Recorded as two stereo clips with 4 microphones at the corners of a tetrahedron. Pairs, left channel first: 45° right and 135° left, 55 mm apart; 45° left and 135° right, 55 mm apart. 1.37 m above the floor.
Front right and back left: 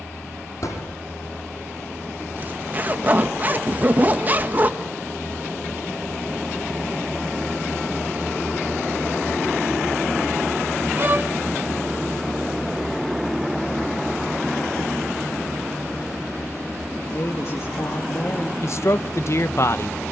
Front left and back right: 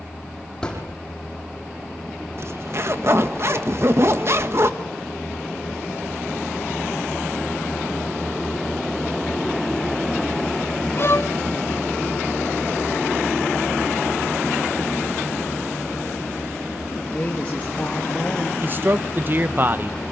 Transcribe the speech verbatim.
He stroked the deer body.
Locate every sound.
0.6 s a thud: 30° right, 7.5 m
2.4 s a zipper: 170° right, 1.6 m
11.0 s a violin: 85° left, 2 m
17.1 s a woman speaking: 20° right, 2.5 m
18.6 s a man speaking: 80° right, 1.0 m